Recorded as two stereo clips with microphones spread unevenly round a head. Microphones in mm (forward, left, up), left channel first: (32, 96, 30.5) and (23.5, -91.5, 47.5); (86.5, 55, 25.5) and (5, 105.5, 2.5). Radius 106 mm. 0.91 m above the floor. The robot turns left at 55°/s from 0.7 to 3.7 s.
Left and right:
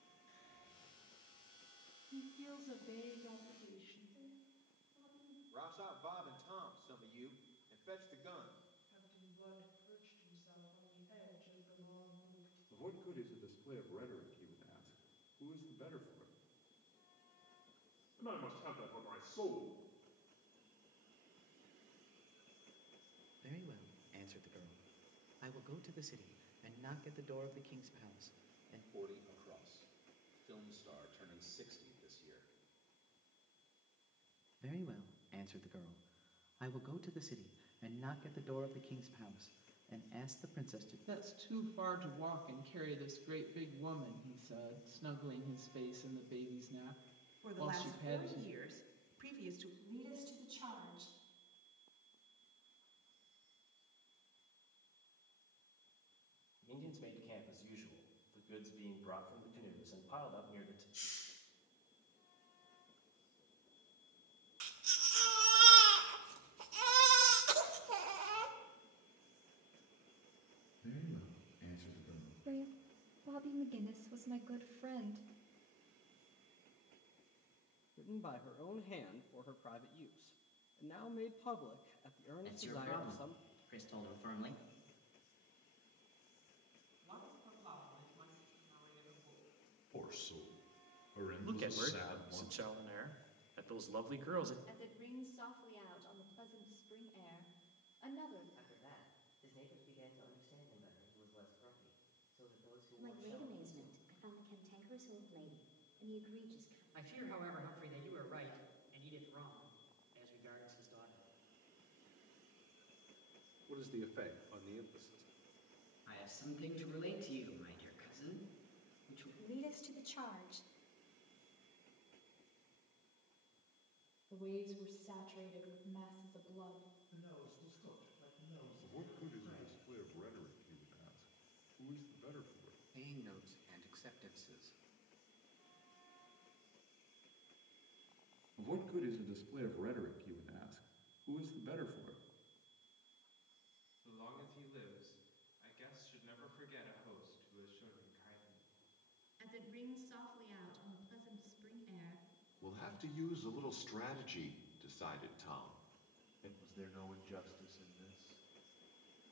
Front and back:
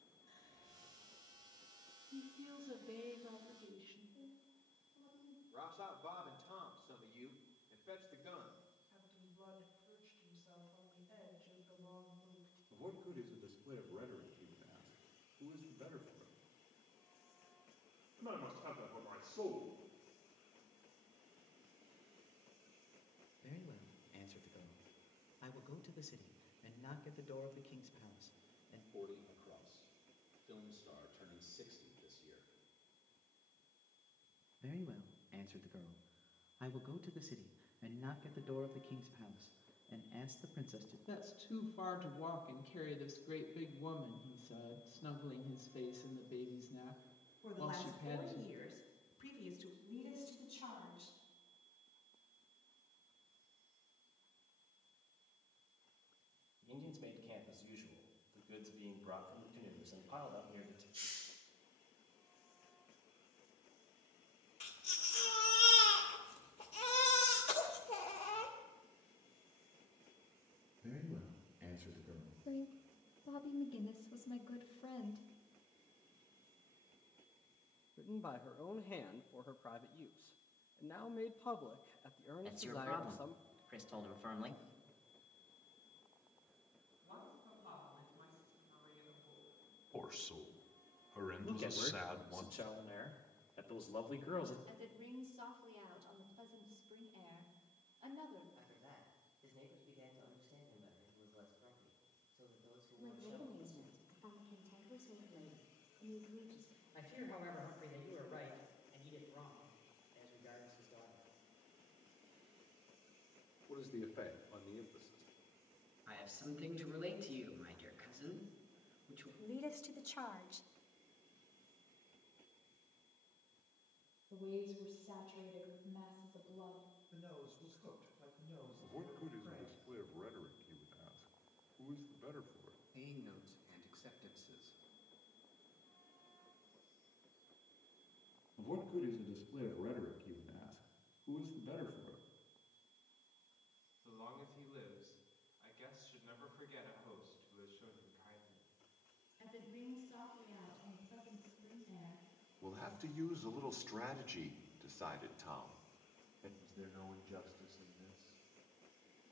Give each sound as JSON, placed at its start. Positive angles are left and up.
{"t": 0.3, "sound": "whispering", "azimuth_deg": 15, "distance_m": 6.0}
{"t": 2.1, "sound": "a woman speaking", "azimuth_deg": -155, "distance_m": 2.0}
{"t": 4.1, "sound": "a woman speaking", "azimuth_deg": 165, "distance_m": 8.0}
{"t": 5.5, "sound": "a man speaking", "azimuth_deg": -150, "distance_m": 2.5}
{"t": 8.9, "sound": "a woman speaking", "azimuth_deg": 125, "distance_m": 8.5}
{"t": 12.7, "sound": "a man speaking", "azimuth_deg": 145, "distance_m": 2.5}
{"t": 18.2, "sound": "a man speaking", "azimuth_deg": 140, "distance_m": 2.0}
{"t": 23.4, "sound": "a man speaking", "azimuth_deg": -45, "distance_m": 0.9}
{"t": 28.9, "sound": "a man speaking", "azimuth_deg": -155, "distance_m": 3.0}
{"t": 34.6, "sound": "a man speaking", "azimuth_deg": 175, "distance_m": 0.7}
{"t": 41.1, "sound": "a woman speaking", "azimuth_deg": -80, "distance_m": 1.1}
{"t": 47.4, "sound": "a woman speaking", "azimuth_deg": -80, "distance_m": 2.5}
{"t": 49.8, "sound": "a woman speaking", "azimuth_deg": -160, "distance_m": 8.5}
{"t": 56.6, "sound": "a man speaking", "azimuth_deg": 145, "distance_m": 4.5}
{"t": 60.9, "sound": "a hiss", "azimuth_deg": 125, "distance_m": 9.0}
{"t": 64.6, "sound": "a baby crying", "azimuth_deg": -90, "distance_m": 1.8}
{"t": 70.8, "sound": "a man speaking", "azimuth_deg": 80, "distance_m": 7.0}
{"t": 72.5, "sound": "a woman speaking", "azimuth_deg": -60, "distance_m": 0.8}
{"t": 78.0, "sound": "a man speaking", "azimuth_deg": 45, "distance_m": 0.6}
{"t": 82.4, "sound": "a man speaking", "azimuth_deg": 75, "distance_m": 1.9}
{"t": 87.0, "sound": "a woman speaking", "azimuth_deg": -160, "distance_m": 7.5}
{"t": 89.9, "sound": "a man speaking", "azimuth_deg": 60, "distance_m": 1.9}
{"t": 91.4, "sound": "a man speaking", "azimuth_deg": -95, "distance_m": 1.3}
{"t": 94.7, "sound": "a woman speaking", "azimuth_deg": 150, "distance_m": 3.0}
{"t": 98.5, "sound": "a man speaking", "azimuth_deg": 150, "distance_m": 4.0}
{"t": 103.0, "sound": "a woman speaking", "azimuth_deg": -135, "distance_m": 3.5}
{"t": 106.9, "sound": "a man speaking", "azimuth_deg": -110, "distance_m": 3.5}
{"t": 113.7, "sound": "a man speaking", "azimuth_deg": -105, "distance_m": 2.0}
{"t": 116.1, "sound": "a man speaking", "azimuth_deg": 85, "distance_m": 8.5}
{"t": 119.4, "sound": "a woman speaking", "azimuth_deg": 45, "distance_m": 1.3}
{"t": 124.3, "sound": "a woman speaking", "azimuth_deg": 170, "distance_m": 5.0}
{"t": 127.1, "sound": "a man speaking", "azimuth_deg": 75, "distance_m": 5.0}
{"t": 128.8, "sound": "a man speaking", "azimuth_deg": 75, "distance_m": 1.6}
{"t": 132.9, "sound": "a man speaking", "azimuth_deg": -165, "distance_m": 1.2}
{"t": 138.6, "sound": "a man speaking", "azimuth_deg": -70, "distance_m": 1.7}
{"t": 144.0, "sound": "a man speaking", "azimuth_deg": 130, "distance_m": 5.0}
{"t": 149.4, "sound": "a woman speaking", "azimuth_deg": -85, "distance_m": 4.0}
{"t": 152.6, "sound": "a man speaking", "azimuth_deg": 90, "distance_m": 2.0}
{"t": 156.6, "sound": "a man speaking", "azimuth_deg": 170, "distance_m": 1.2}